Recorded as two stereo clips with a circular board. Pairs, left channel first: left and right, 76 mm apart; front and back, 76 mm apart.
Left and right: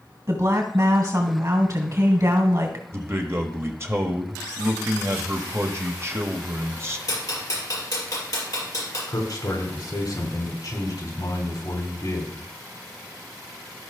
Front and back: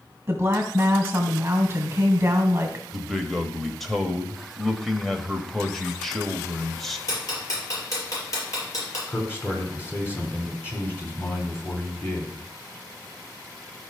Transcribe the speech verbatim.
The black mass on the mountain came down like the big ugly toad looking at her pudgy children's. Kirk started to say something that changed his mind before he did.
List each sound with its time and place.
0.3 s a woman speaking: 120° right, 3 m
2.9 s a man speaking: 85° right, 1.1 m
7.1 s ticking: 45° left, 5.5 m
9.1 s a man speaking: 55° left, 2.5 m